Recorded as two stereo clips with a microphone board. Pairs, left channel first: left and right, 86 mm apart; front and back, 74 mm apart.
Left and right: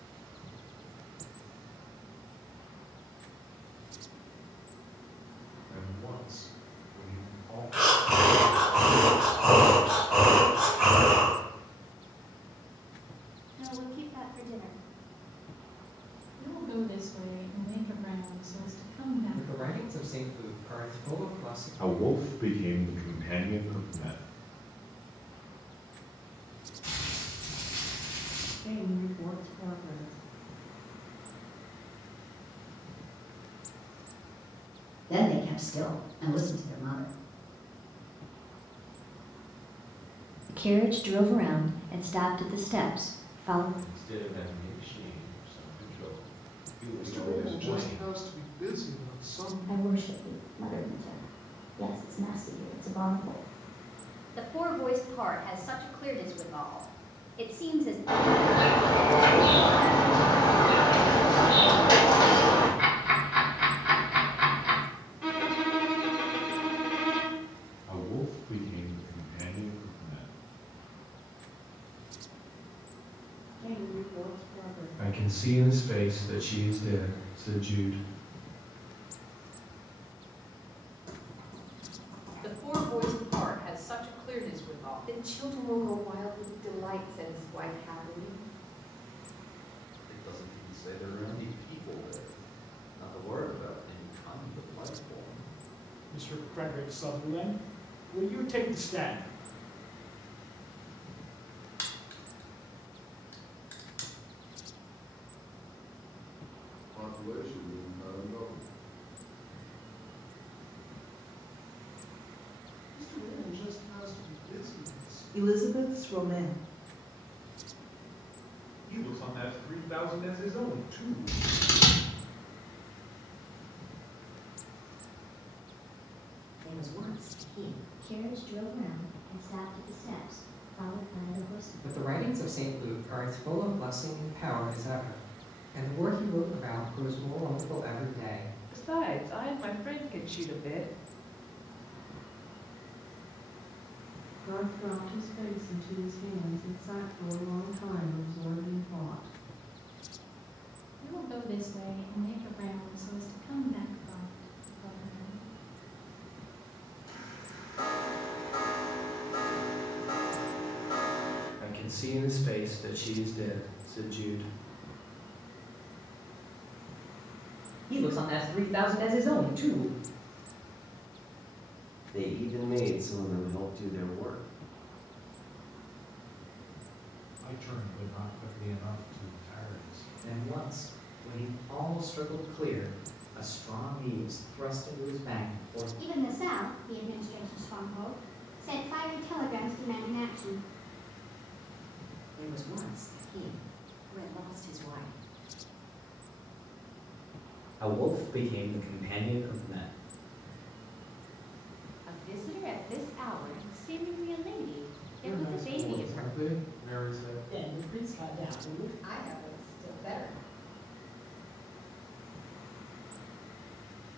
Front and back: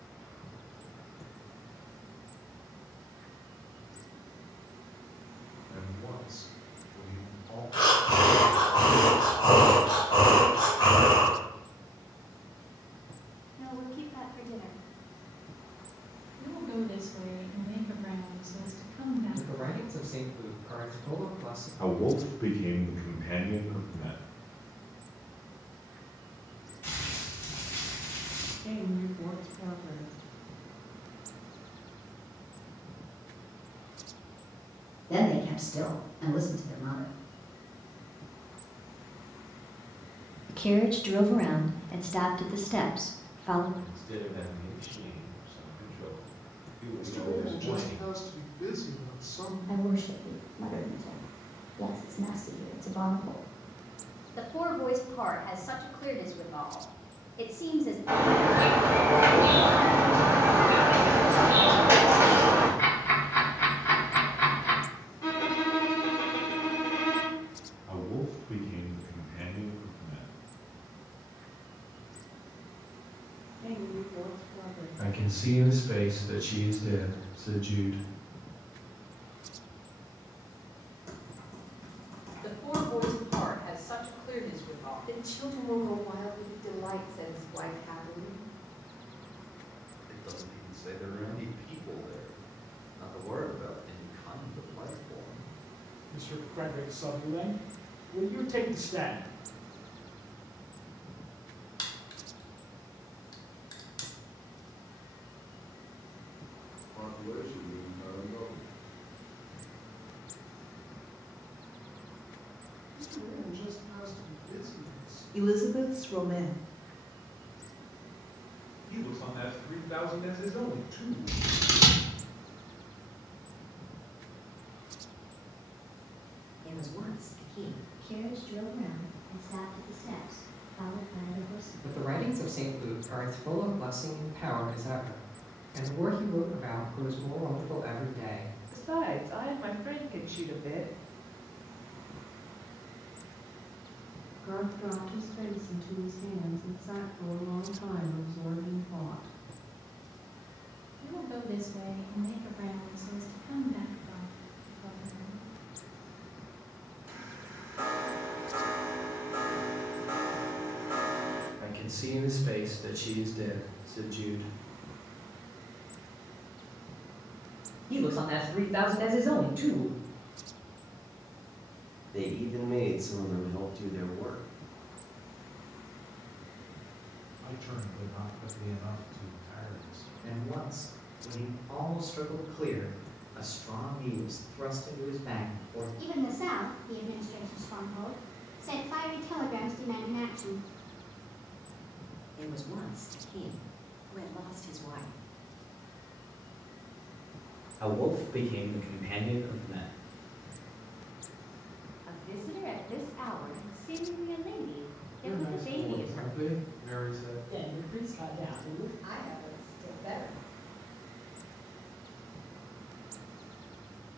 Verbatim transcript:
And once, when he almost No, we'll keep that for dinner. We will go this way and make around so as to come down. With the writings of Saint Luke are as full of blessings. How Wolf became the companion of men. King reports progress. Then they kept still and listened to their mother. The carriage drove around and stopped at the steps, followed. Instead of having any shame or self-control, Mister Wolf just has to be busy about some. I worship you, muttered Nita. Yes, it's nasty here. It's abominable. The poor boy's part has such a clearness withal. It seems as A wolf became the companion of men. King reports progress. I can see in his face that she is dead, said Jude. The poor boy's part has such a clearness withal. The children will go wild with delight, said his wife happily. It doesn't even say there are any people there. Not a word about any kind of life form. Mister Frederick Sutherland, will you take the stand? Population meantime doubled. Mister Wolf just has to be busy about some. Elizabeth's romance. He looks on that three thousand as his own, too. There was once a king. The carriage drove around and stopped at the steps, followed by the horsemen. But the writings of Saint Luke are as full of blessing and power as ever, and the war he wrote about grows more wonderful every day. Besides, I and my friend can shoot a bit. Garth dropped his face into his hands and sat for a long time absorbed in thought. We will go this way and make around so as to come back from it, brother. I can see in his face that she is dead, said Jude. He looks on that three thousand as his own, too. They even made some of them help do their work. I turned, but not quickly enough to tire this king. And once, when he almost struggled clear, a straw knee was thrust into his back and forced. Even the South, the administrative stronghold, sent fiery telegrams demanding action. There was once a king who had lost his wife. A wolf became the companion of men. A visitor at this hour, and seemingly a lady, yet with nice a baby boys, in her. Aren't they? Mary said. Then the priest got down and looked. I have one still better.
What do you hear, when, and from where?
5.7 s a man speaking: 30° left, 2.5 m
7.7 s breathing: straight ahead, 1.6 m
13.6 s a woman speaking: 40° right, 0.8 m
16.4 s a woman speaking: 135° right, 2.5 m
19.4 s a man speaking: 150° right, 1.2 m
21.8 s a man speaking: 35° left, 1.8 m
26.8 s crumpling: 45° left, 1.3 m
28.6 s a woman speaking: 70° left, 0.8 m
35.1 s a woman speaking: 50° left, 2 m
40.5 s a woman speaking: 55° right, 0.6 m
43.8 s a man speaking: 170° left, 1.9 m
47.0 s a man speaking: 20° right, 0.9 m
49.7 s a woman speaking: 25° left, 1.9 m
54.4 s a woman speaking: 25° left, 0.8 m
58.1 s a bird: 125° left, 1.1 m
62.8 s ticking: 20° right, 1.4 m
65.2 s a violin: 15° right, 1.0 m
67.9 s a man speaking: 105° left, 1.7 m
73.6 s a woman speaking: 145° right, 2 m
75.0 s a man speaking: 175° right, 1.7 m
81.1 s typing on a keyboard: 130° right, 1.9 m
82.4 s a woman speaking: straight ahead, 1.1 m
85.1 s a woman speaking: 15° right, 1.1 m
90.1 s a man speaking: 100° left, 1.3 m
96.1 s a man speaking: straight behind, 1.0 m
101.8 s a crack: 25° left, 0.8 m
106.8 s a man speaking: straight ahead, 1.4 m
112.9 s a man speaking: straight behind, 1.7 m
115.3 s a woman speaking: 110° right, 0.8 m
118.9 s a man speaking: 30° left, 2 m
121.3 s scissors: 145° left, 0.8 m
126.6 s a woman speaking: 90° right, 1.1 m
127.9 s a woman speaking: 65° left, 1.2 m
131.8 s a man speaking: 130° right, 1.4 m
138.7 s a woman speaking: 160° left, 0.7 m
144.4 s a woman speaking: 60° left, 0.9 m
151.0 s a woman speaking: 150° left, 1.0 m
157.1 s a chime: 125° left, 1.2 m
161.6 s a man speaking: 150° left, 1.1 m
167.9 s a man speaking: 140° right, 0.7 m
172.1 s a man speaking: 95° left, 0.9 m
177.4 s a man speaking: 170° left, 2 m
180.2 s a man speaking: 100° right, 1.3 m
186.0 s a woman speaking: 150° right, 1.9 m
192.4 s a woman speaking: 90° right, 0.9 m
197.8 s a man speaking: 130° right, 1.8 m
202.1 s a woman speaking: 15° right, 0.6 m
205.2 s a man speaking: 60° left, 1.7 m
207.5 s a man speaking: 145° right, 2 m
209.0 s a woman speaking: 170° left, 1.9 m